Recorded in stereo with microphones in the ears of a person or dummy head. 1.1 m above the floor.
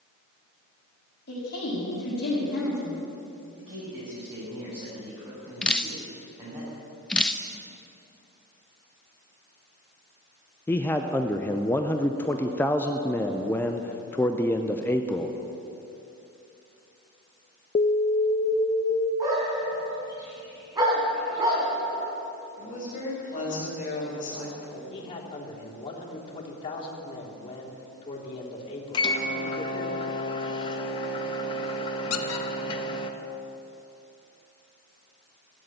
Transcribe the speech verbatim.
It came through Jimmy Pendleton. He is taking your sympathy for things and then. He had under him one hundred twenty thousand men when, toward the end of April, he had under him one hundred twenty thousand men when, toward the end of April,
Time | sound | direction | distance
1.3 | a woman speaking | 55° left (ahead or behind) | 5.5 m
3.6 | a man speaking | 35° right (ahead or behind) | 6.5 m
5.6 | dripping | 10° left (ahead or behind) | 0.7 m
10.7 | a man speaking | 10° left (ahead or behind) | 0.5 m
17.8 | an alarm | 25° left (ahead or behind) | 0.5 m
19.2 | a dog barking | 25° right (ahead or behind) | 3.5 m
22.6 | a woman speaking | 40° left (ahead or behind) | 5 m
24.9 | a man speaking | 35° left (ahead or behind) | 3.5 m
28.9 | a microwave | 30° left (ahead or behind) | 1.4 m
32.1 | a squeak | 85° left | 1.3 m